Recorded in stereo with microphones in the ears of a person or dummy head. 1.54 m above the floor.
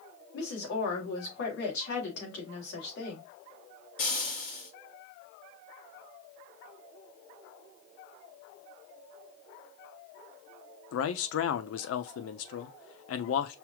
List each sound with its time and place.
0.3 s a woman speaking: 65° left (ahead or behind), 2.5 m
4.0 s frying: 45° left (ahead or behind), 3.5 m
10.9 s a man speaking: 80° left, 0.7 m